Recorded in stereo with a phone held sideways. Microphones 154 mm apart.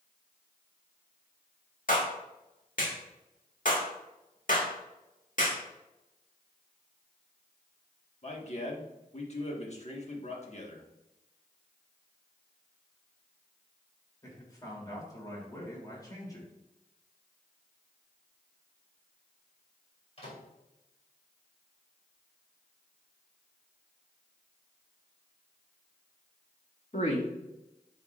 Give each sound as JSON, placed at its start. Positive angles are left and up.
{"t": 1.9, "sound": "a clap", "side_deg": 60, "distance_m": 2.0}
{"t": 8.2, "sound": "a man speaking", "side_deg": 50, "distance_m": 1.6}
{"t": 14.2, "sound": "a man speaking", "side_deg": 25, "distance_m": 3.0}
{"t": 20.2, "sound": "a microwave", "side_deg": 40, "distance_m": 3.0}
{"t": 26.9, "sound": "a woman speaking", "side_deg": 50, "distance_m": 2.5}